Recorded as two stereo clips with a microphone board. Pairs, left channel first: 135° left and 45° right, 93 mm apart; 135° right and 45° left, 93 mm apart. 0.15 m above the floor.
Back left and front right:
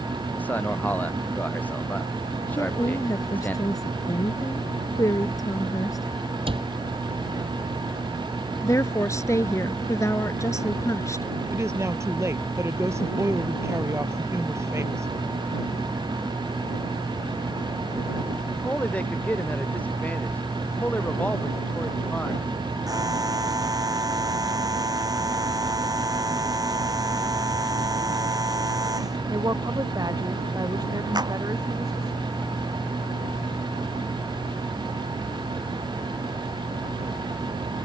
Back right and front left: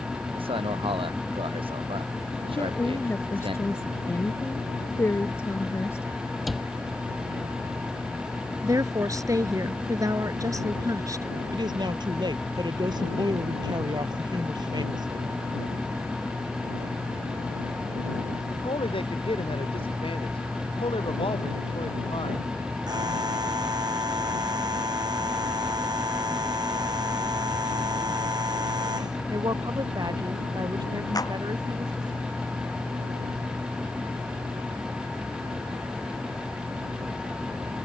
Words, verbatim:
So I know how to enjoy herself, but to Can't believe everybody, her you first can't. choice of anything? queried Tonehurst. Therefore stay here, for thou art justly punished. It is now too late, but a dose of oil would carry off the humors famously. If only they could get him at a disadvantage. Pull their revolvers before it's fine. They wore public badges by which their confederacy was described.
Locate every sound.
0.3 s a man speaking: 60° left
2.6 s a woman speaking: 170° left
6.5 s a cupboard door: 45° right
8.6 s a woman speaking: 85° left
11.5 s a woman speaking: 10° left
18.5 s a man speaking: 150° right
22.9 s a buzzer: straight ahead
29.3 s a woman speaking: straight ahead
31.1 s a clap: 85° right